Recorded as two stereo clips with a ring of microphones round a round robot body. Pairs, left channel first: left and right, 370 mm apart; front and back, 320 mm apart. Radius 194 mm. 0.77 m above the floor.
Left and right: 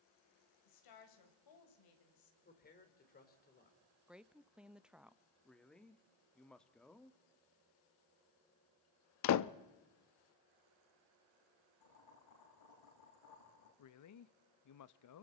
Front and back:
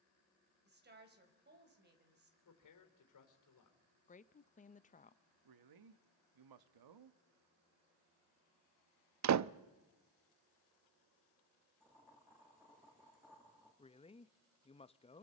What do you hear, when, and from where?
0.7 s a woman speaking: 120° left, 4.5 m
2.5 s a man speaking: 25° left, 3.5 m
4.1 s a woman speaking: 5° right, 0.7 m
5.5 s a man speaking: straight behind, 1.1 m
9.2 s a door slam: 140° left, 0.6 m
11.8 s boiling: 100° left, 9.5 m
13.8 s a man speaking: 70° left, 0.8 m